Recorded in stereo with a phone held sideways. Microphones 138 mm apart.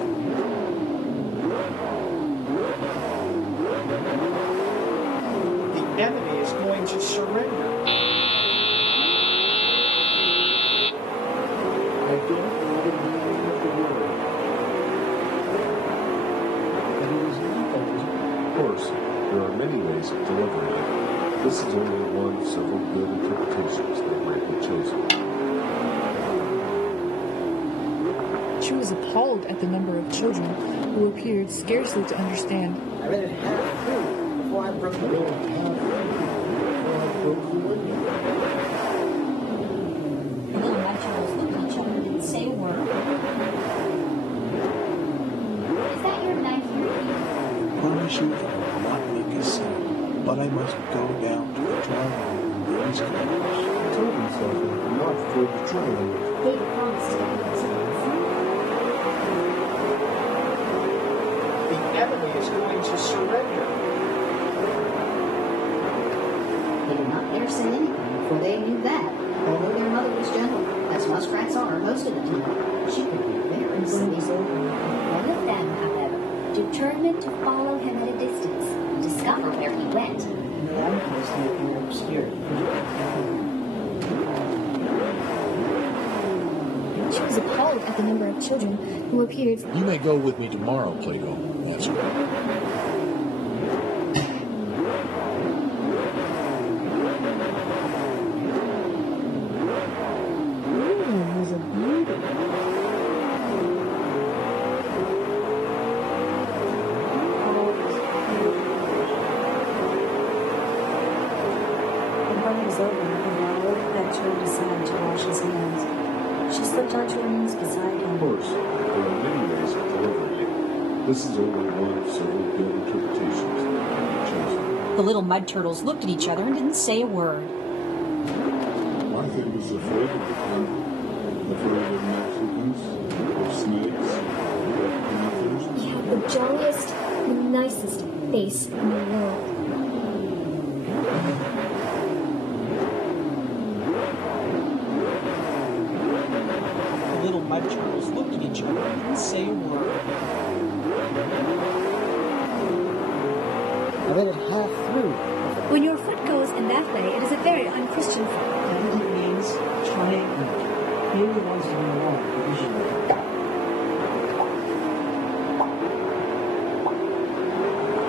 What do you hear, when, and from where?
5.7 s a man speaking: 70° right (ahead or behind), 1.9 m
7.9 s a buzzer: 45° left (ahead or behind), 0.5 m
12.0 s a woman speaking: 80° right, 9.5 m
17.0 s a man speaking: 85° left, 2 m
18.6 s a man speaking: 35° right (ahead or behind), 1.5 m
25.1 s a snare drum: 45° left (ahead or behind), 1.3 m
28.6 s a woman speaking: 80° left, 0.6 m
33.0 s a man speaking: 10° left (ahead or behind), 3.5 m
35.0 s a man speaking: 90° right, 5.5 m
40.5 s a woman speaking: 65° right (ahead or behind), 7.5 m
45.9 s a woman speaking: 70° right (ahead or behind), 2.5 m
47.6 s a man speaking: 55° left (ahead or behind), 1.4 m
53.8 s a man speaking: 20° left (ahead or behind), 2.5 m
56.4 s a woman speaking: 40° right (ahead or behind), 2.5 m
61.7 s a man speaking: 10° left (ahead or behind), 3.5 m
66.9 s a woman speaking: 40° right (ahead or behind), 4 m
73.7 s a woman speaking: 75° right (ahead or behind), 3.5 m
75.1 s a woman speaking: 75° right (ahead or behind), 3.5 m
80.6 s a man speaking: 60° right (ahead or behind), 7 m
87.1 s a woman speaking: 75° left (ahead or behind), 1.3 m
89.7 s a man speaking: 40° right (ahead or behind), 0.7 m
94.2 s a gunshot: 80° right, 9.5 m
100.7 s a woman speaking: 35° left (ahead or behind), 0.8 m
107.4 s a woman speaking: 90° right, 9.5 m
112.3 s a woman speaking: 15° left (ahead or behind), 3.5 m
118.2 s a man speaking: 45° right (ahead or behind), 5 m
125.0 s a woman speaking: 45° right (ahead or behind), 0.8 m
129.1 s a man speaking: 60° right (ahead or behind), 3.5 m
135.8 s a woman speaking: 55° right (ahead or behind), 2 m
141.1 s a phone buzzing: 70° right (ahead or behind), 6.5 m
147.1 s a woman speaking: 50° left (ahead or behind), 1.2 m
154.1 s a man speaking: 35° left (ahead or behind), 0.5 m
155.7 s a woman speaking: 70° right (ahead or behind), 0.8 m
158.7 s a man speaking: 75° right (ahead or behind), 8.5 m
163.1 s a pop: 80° right, 3.5 m